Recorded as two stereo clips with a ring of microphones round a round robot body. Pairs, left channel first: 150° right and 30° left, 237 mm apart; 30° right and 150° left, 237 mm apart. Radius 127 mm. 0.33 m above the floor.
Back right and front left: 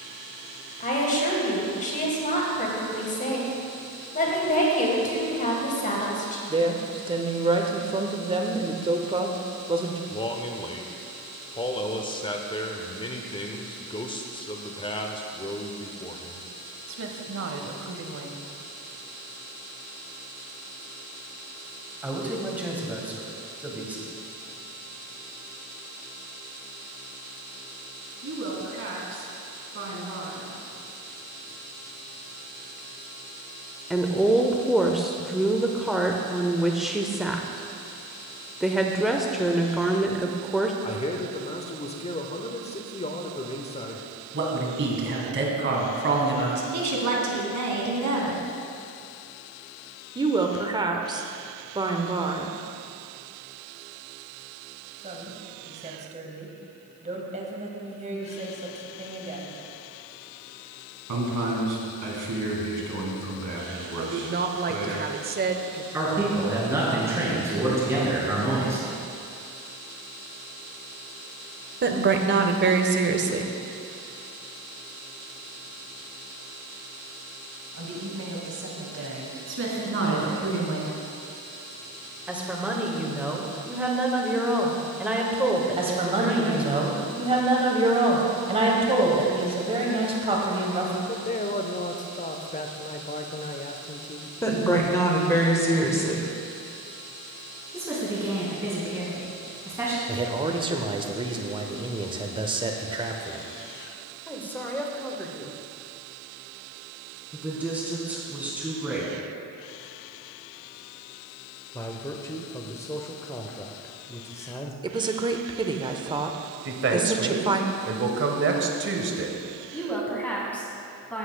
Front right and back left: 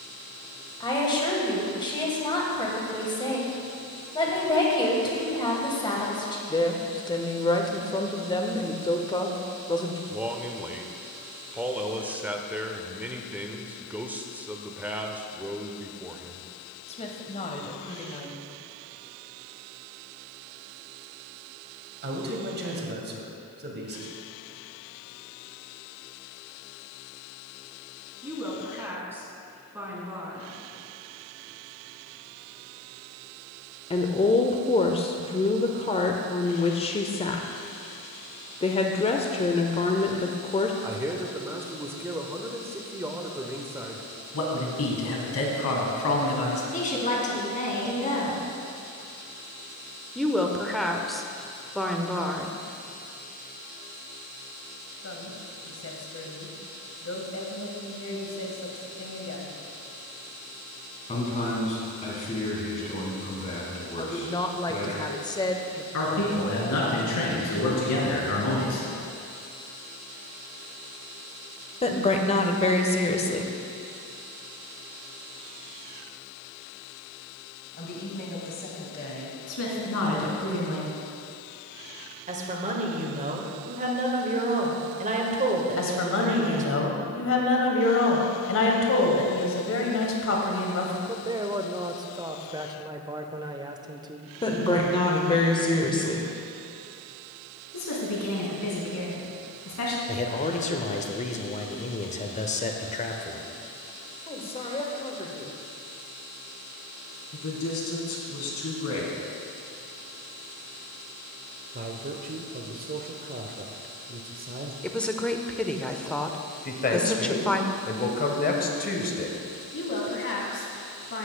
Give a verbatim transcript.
I assure you, she is not perfectly safe. Let me beg you to have the saddles. There, standing right in front of them in the towpath, was a long and lame. Paul Ellis sat there, and many things, ghosts of the past, rose before him. Smith nodded approvingly. I will take my chance of that, sir, said Lisa. You will, perhaps, by and by. An old horse drew the cart on which she sat. They had dressed her in a garment of coarse. I hear that the master was here a hundred and sixty yards of her inside. What would it be to have a dead car crawling about us? You should like to be paid and go. You will, perhaps, by and by. Son, he said sternly, don't ever let me hear you say such a thing again. Sometimes I fear he's going from bad to worse. I would not like to have it said. Our people have not been trained to work together harmoniously. Fenton Bright nodded very seriously. On the evening of the second day, Smith nodded approvingly. As for money, you know, you have none of your own, and I am told. As for money, you know, you have none of your own, and I am told that he is a very nice property rough. But there was no thought scratching my bark when I asked him to. Fenton Bright nodded very seriously. This was the beginning of a busy period, especially. They had already surmised the reason why the Indians had thus set the trap for them. I'm sorry, I've conquered you. The distance was too great. By virtue of the social contract, which he signed. It was a great pity, I thought. Defense me, and we'll come next Tuesday. You will perhaps.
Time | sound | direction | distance
0.8 | a woman speaking | 100° right | 2.5 m
6.5 | a woman speaking | 10° left | 1.1 m
10.1 | a man speaking | 140° right | 1.0 m
16.9 | a woman speaking | 30° left | 1.5 m
22.0 | a man speaking | 110° left | 2 m
28.2 | a woman speaking | 70° left | 3 m
33.9 | a woman speaking | 55° right | 0.9 m
40.8 | a man speaking | 145° right | 1.0 m
44.3 | a man speaking | 10° right | 2.5 m
46.7 | a woman speaking | 30° left | 3 m
50.1 | a woman speaking | 60° left | 0.9 m
55.0 | a woman speaking | 25° right | 2 m
61.1 | a man speaking | 30° left | 3 m
64.0 | a woman speaking | 35° left | 1.0 m
65.9 | a man speaking | 50° right | 4 m
71.8 | a woman speaking | 25° left | 1.2 m
77.7 | a woman speaking | 15° left | 2.5 m
79.5 | a woman speaking | 10° right | 3.5 m
82.3 | a woman speaking | 110° left | 1.7 m
85.8 | a woman speaking | 30° right | 2 m
91.1 | a man speaking | 155° right | 0.9 m
94.4 | a woman speaking | 80° right | 1.5 m
97.7 | a woman speaking | 50° right | 4 m
100.1 | a man speaking | 15° right | 1.1 m
104.3 | a man speaking | 75° right | 1.6 m
107.3 | a woman speaking | 55° right | 3 m
111.7 | a man speaking | 140° left | 1.0 m
114.8 | a woman speaking | 45° left | 0.9 m
116.7 | a man speaking | 15° left | 1.5 m
119.7 | a woman speaking | 65° right | 2.5 m